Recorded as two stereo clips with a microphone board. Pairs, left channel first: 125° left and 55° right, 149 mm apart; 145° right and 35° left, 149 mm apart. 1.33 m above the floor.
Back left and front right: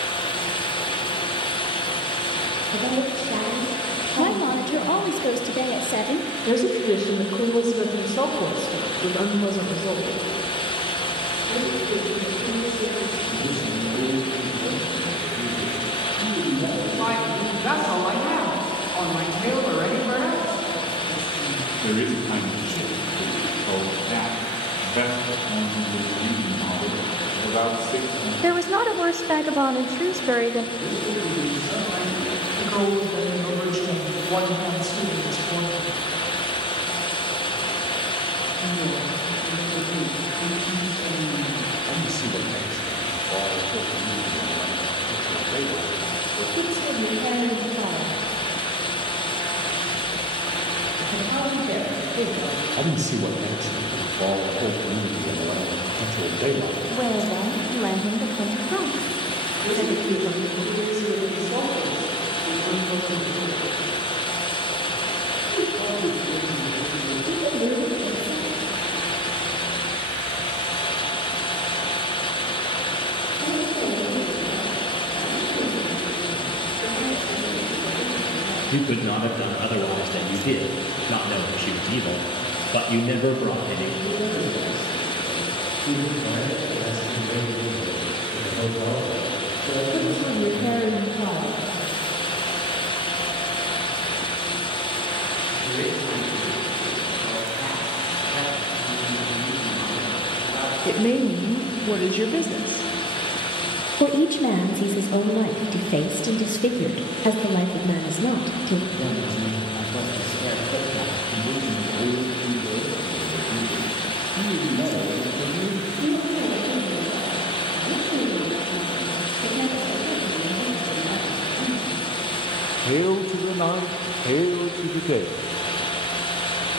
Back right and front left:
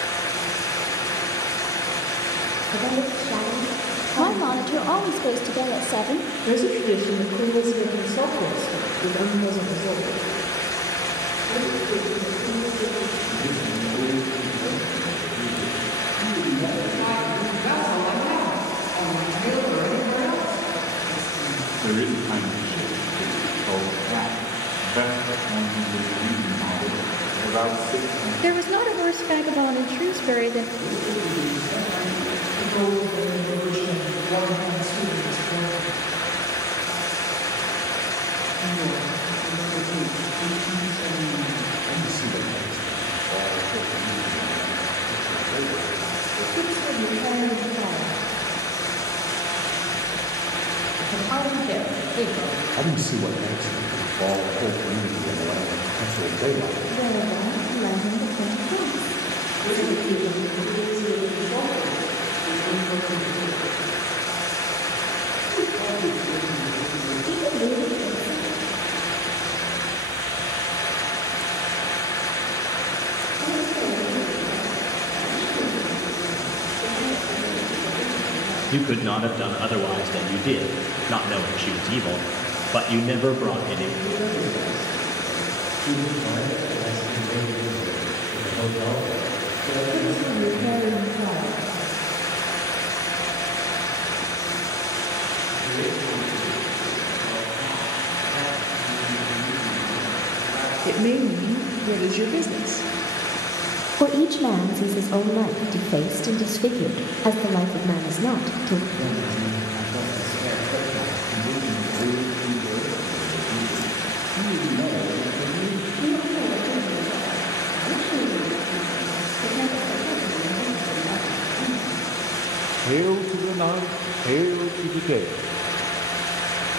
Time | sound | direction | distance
2.7 | a woman speaking | 30° right | 1.1 m
4.2 | a woman speaking | 155° left | 0.6 m
6.5 | a woman speaking | 175° right | 1.4 m
11.5 | a woman speaking | 50° right | 4 m
13.3 | a man speaking | 40° right | 2.5 m
17.0 | a woman speaking | 155° right | 3.5 m
21.8 | a man speaking | 90° left | 2 m
28.4 | a woman speaking | 15° left | 0.6 m
30.8 | a man speaking | 25° left | 3.5 m
32.6 | a woman speaking | 145° right | 3.5 m
38.6 | a woman speaking | 125° left | 2.5 m
41.9 | a man speaking | 40° left | 1.5 m
46.5 | a woman speaking | 10° right | 1.5 m
51.0 | a man speaking | 55° right | 1.8 m
52.8 | a man speaking | 20° right | 1.3 m
56.9 | a woman speaking | 150° right | 1.2 m
59.6 | a woman speaking | 100° right | 2.5 m
65.5 | a man speaking | 165° left | 2.5 m
67.2 | a woman speaking | 80° right | 3 m
73.4 | a woman speaking | 85° left | 4.5 m
78.7 | a man speaking | 120° left | 0.9 m
84.0 | a man speaking | 150° left | 3 m
89.9 | a woman speaking | 65° left | 1.3 m
95.6 | a man speaking | 40° left | 5.5 m
100.8 | a woman speaking | 45° left | 0.8 m
104.0 | a woman speaking | 150° left | 0.9 m
108.9 | a man speaking | 70° left | 1.8 m
111.3 | a man speaking | 5° left | 1.4 m
116.0 | a woman speaking | 70° right | 3 m
122.8 | a man speaking | 75° left | 0.5 m